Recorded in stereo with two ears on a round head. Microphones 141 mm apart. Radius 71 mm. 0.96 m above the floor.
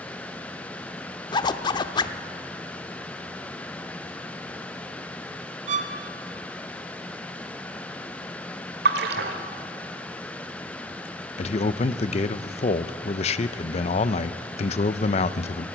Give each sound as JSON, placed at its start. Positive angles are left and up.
{"t": 1.3, "sound": "a zipper", "side_deg": 30, "distance_m": 0.6}
{"t": 5.7, "sound": "a violin", "side_deg": -45, "distance_m": 1.6}
{"t": 8.8, "sound": "a splash", "side_deg": -70, "distance_m": 1.5}
{"t": 11.4, "sound": "a man speaking", "side_deg": 40, "distance_m": 0.5}